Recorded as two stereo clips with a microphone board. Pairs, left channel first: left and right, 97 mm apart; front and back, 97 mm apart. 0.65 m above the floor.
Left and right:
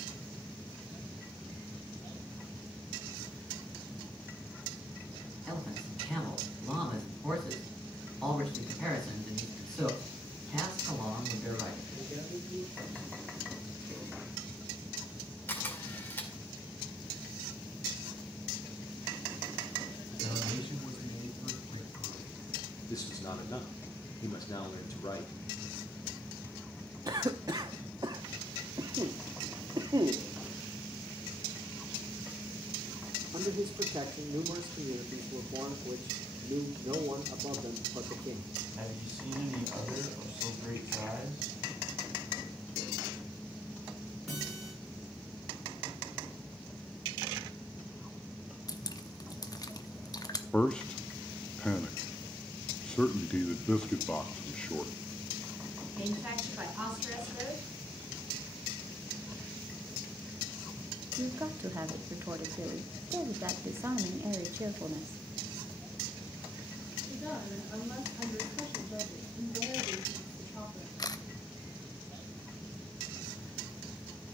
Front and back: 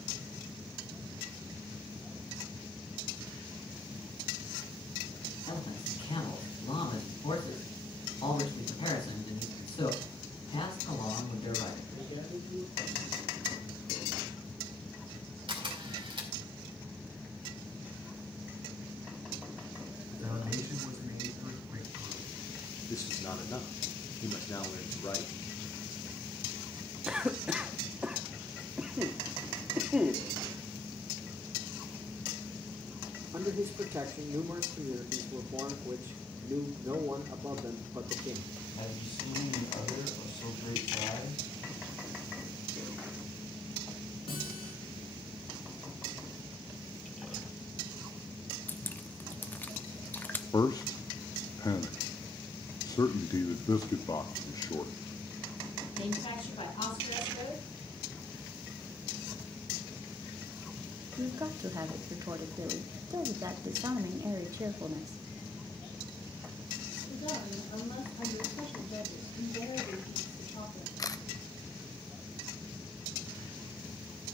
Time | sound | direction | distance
5.5 | a man speaking | 5° left | 6 m
11.9 | a man speaking | 15° left | 8 m
15.5 | a camera shutter | 155° left | 2.0 m
20.1 | a man speaking | 120° left | 4 m
22.9 | a man speaking | 50° left | 1.2 m
27.1 | a cough | 105° right | 0.6 m
33.3 | a man speaking | 130° right | 1.5 m
38.8 | a man speaking | 10° right | 4 m
44.3 | a guitar | straight ahead | 7 m
48.7 | dripping | 65° left | 0.8 m
50.5 | a man speaking | 15° left | 0.6 m
56.0 | a woman speaking | 10° right | 7.5 m
61.2 | a woman speaking | 145° right | 1.1 m
67.1 | a woman speaking | 10° left | 9 m
71.0 | a camera shutter | 45° left | 0.6 m